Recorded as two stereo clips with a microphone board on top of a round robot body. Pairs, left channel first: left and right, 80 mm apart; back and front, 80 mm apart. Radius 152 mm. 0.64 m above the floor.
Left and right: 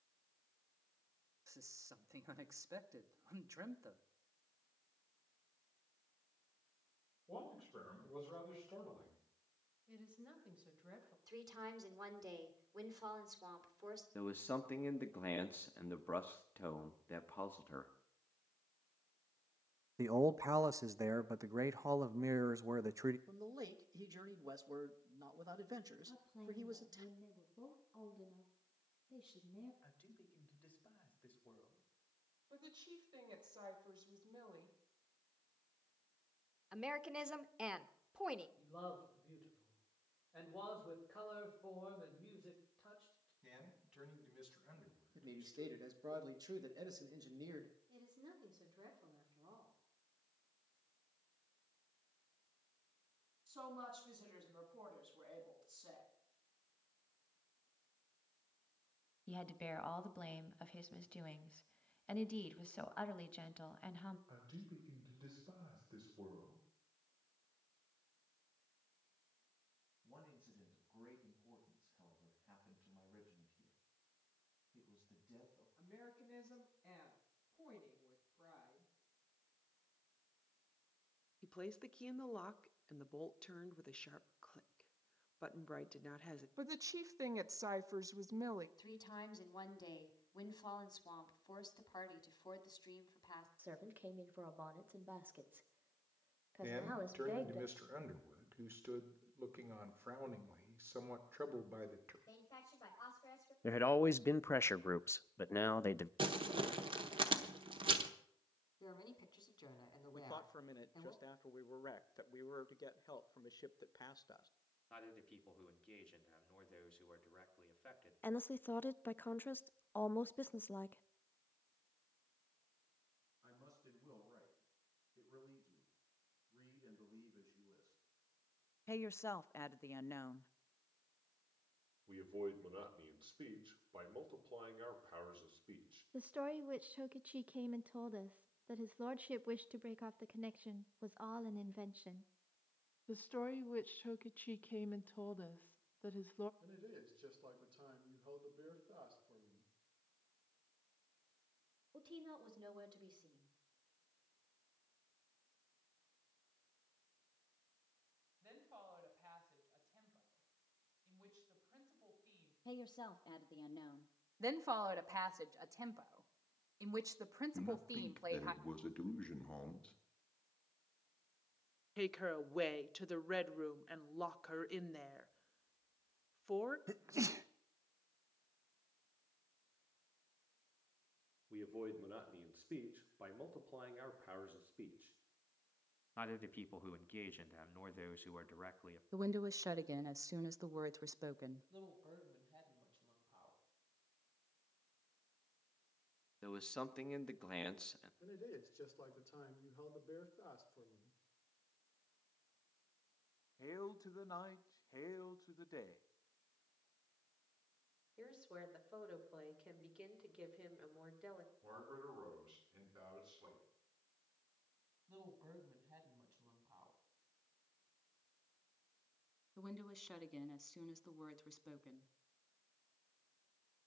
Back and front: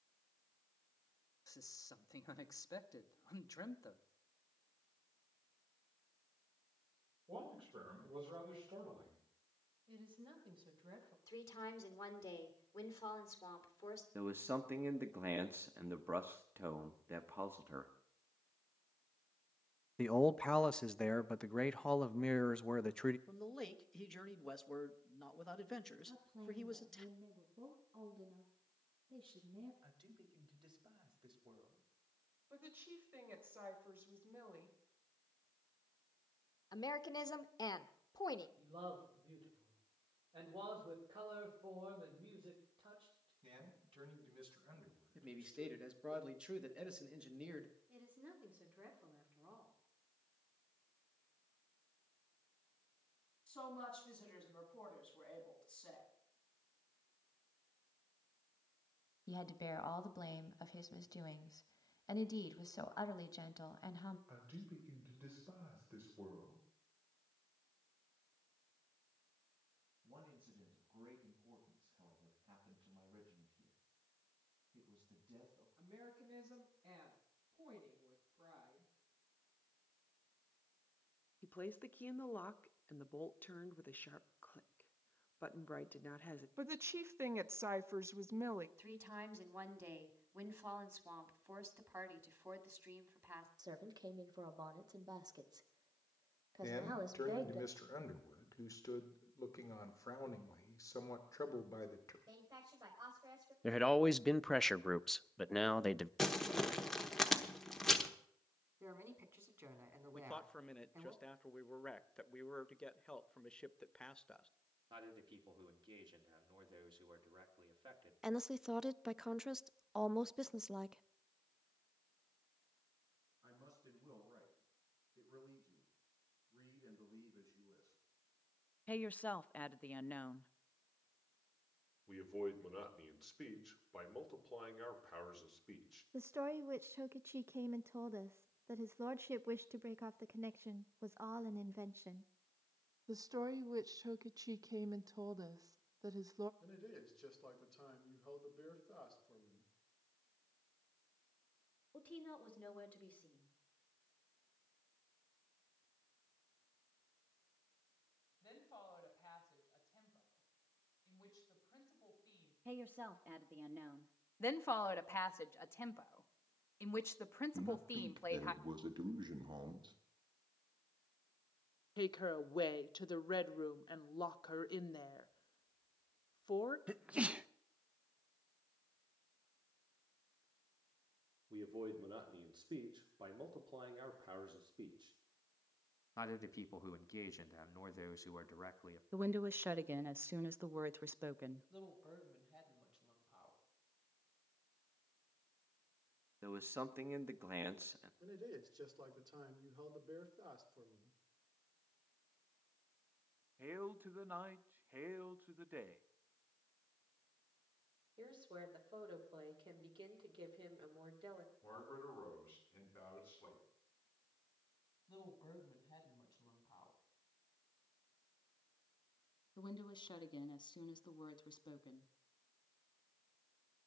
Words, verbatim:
This is something unexpected, undreamt of. One experiment was rather startling. Three times in one day, windfall and swamp forced. There was something in the glance and the brusque tone that puzzled her. The old palace is there, but the great hall of mirrors where the treaty. From the lake, he journeyed westward, not without adventures, Not for he saying was that atta- when they were both old enough, they should marry. I do begin to despise this world. But the chief thing at Cypher's was Millie. Americanism and pointy. He loved the beautiful, and was with color, form, and music touched. And, turning to Mister Underwood, It may be stated as broadly true that Edison engineered. It is nothing so dreadful after all. So much visitors and reporters were able to say. He had to bear all the blame of his misdoings, and indeed was so utterly gentle and humble. I do begin to despise this world. One incident of great importance, however, happened to my regiment here. It was the death of Americanism and pointing with pride. He placed the key in the lock, and the bolt turned with a sharp click. Button-Bright did not hesitate. But the chief thing at Cypher's was Millie. Three times in one day, windfall and swamp forced the party to ford the stream for pass. Servant came in for our bonnets and baskets. Cousin And, Alice turning begged to us. Mister Underwood, who stood looking on frowningly, somewhat troubled by the ter- Manufactured by Phosphorus. There had always been pressure groups, but now they did. There are many pictures of Jonah and the whale. We thought for a minute, and just we- after we were wrecked, that we were to get help from a ship that passed us. Neither the people who engage in them, nor those who are directly affected. Endlessly thought it, by contrast, almost businesslike. I must and will write. It relieves me. Read and believe as you list. Pay yourself, added the unknown. We avoid monotony in speech by multiplying our powers of speech. The story which Tokichi came and told us, that his lordship wished to break off the connection, was all an invention. The story which Tokichi came and told us, that his lord... And it is just like the time you held the bear fast for me. Otina was nowhere to be seen. Then followed a passage, a tempo, in which the principal theme... Pay yourself, added the unknown. Then followed a passage, a tempo, in which the principal theme played... That it was a delusion, Holmes. Take her away to the Red Room and lock her in there. For... We avoid monotony in speech by multiplying our powers of speech. Neither the people who engage in them, nor those who are directly... The window was shut again as soon as the words were spoken. Little Bergman hadn't much lung power. There was something in the glance. And it is just like the time you held the bear fast for me. Hail to the night, hail to the day. Here's where the photoplay can begin to give him a more delicate... Margaret arose and bowed slightly. Little Bergman hadn't much lung power. The window was shut again as soon as the words were spoken.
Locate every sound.
1.5 s a man speaking: 135° right, 1.0 m
7.3 s a man speaking: straight ahead, 4.5 m
9.9 s a woman speaking: 15° right, 3.5 m
11.3 s a woman speaking: 130° right, 3 m
14.2 s a man speaking: 40° left, 1.1 m
20.0 s a man speaking: 105° right, 0.5 m
23.3 s a man speaking: 95° right, 1.5 m
26.1 s a woman speaking: 10° right, 8.5 m
29.8 s a man speaking: 20° left, 4 m
32.5 s a woman speaking: 65° right, 4 m
36.7 s a woman speaking: 165° right, 1.0 m
38.6 s a man speaking: straight ahead, 4 m
43.4 s a man speaking: 10° right, 6 m
45.1 s a man speaking: 75° right, 1.8 m
47.9 s a woman speaking: 70° right, 3 m
53.5 s a woman speaking: 100° right, 8.5 m
59.3 s a woman speaking: 165° left, 1.1 m
64.3 s a man speaking: 65° right, 4 m
70.0 s a man speaking: 10° right, 4.5 m
75.8 s a woman speaking: 10° right, 7 m
81.4 s a woman speaking: 150° left, 1.0 m
86.6 s a woman speaking: 50° right, 0.7 m
88.8 s a woman speaking: 55° left, 2.5 m
93.6 s a woman speaking: 25° right, 1.8 m
96.6 s a man speaking: 145° right, 1.8 m
102.3 s a woman speaking: 40° left, 3.5 m
103.6 s a man speaking: 100° left, 0.6 m
106.2 s crumpling: 95° right, 1.2 m
108.8 s a man speaking: 60° left, 2.5 m
110.1 s a man speaking: 105° left, 0.9 m
114.9 s a man speaking: 10° left, 2.5 m
118.2 s a woman speaking: 75° left, 0.6 m
123.4 s a man speaking: 40° right, 7.5 m
128.9 s a woman speaking: 120° left, 0.6 m
132.1 s a man speaking: 90° right, 3 m
136.1 s a woman speaking: 30° right, 0.6 m
143.1 s a woman speaking: 25° left, 0.7 m
146.6 s a man speaking: 95° right, 3.5 m
151.9 s a woman speaking: 110° right, 3 m
158.4 s a woman speaking: 130° right, 5 m
162.7 s a woman speaking: 65° left, 0.8 m
164.4 s a woman speaking: 125° right, 1.1 m
167.5 s a man speaking: 15° left, 1.4 m
172.0 s a woman speaking: straight behind, 0.8 m
176.9 s a sneeze: 70° right, 0.6 m
181.5 s a man speaking: 20° right, 1.7 m
186.2 s a man speaking: 150° left, 1.1 m
189.1 s a woman speaking: 55° right, 0.7 m
191.7 s a woman speaking: 80° right, 4 m
196.4 s a man speaking: 20° left, 1.2 m
198.2 s a man speaking: 35° left, 2.5 m
203.6 s a man speaking: 65° left, 0.8 m
208.2 s a woman speaking: 10° right, 3 m
211.6 s a man speaking: 115° right, 8 m
215.1 s a woman speaking: 140° right, 5 m
219.6 s a woman speaking: straight behind, 1.3 m